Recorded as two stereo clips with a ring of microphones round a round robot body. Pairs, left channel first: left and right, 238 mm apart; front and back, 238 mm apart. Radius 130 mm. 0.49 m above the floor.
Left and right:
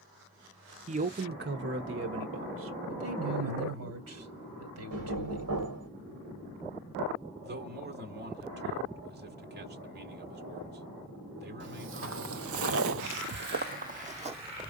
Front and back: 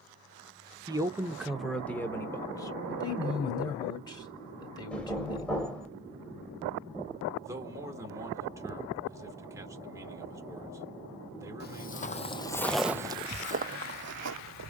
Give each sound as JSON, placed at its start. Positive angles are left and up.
{"t": 0.9, "sound": "a man speaking", "azimuth_deg": -120, "distance_m": 0.9}
{"t": 2.9, "sound": "a man speaking", "azimuth_deg": -70, "distance_m": 3.0}
{"t": 4.9, "sound": "knocking", "azimuth_deg": -85, "distance_m": 2.0}
{"t": 7.4, "sound": "a man speaking", "azimuth_deg": -110, "distance_m": 1.7}
{"t": 11.6, "sound": "footsteps", "azimuth_deg": -45, "distance_m": 1.1}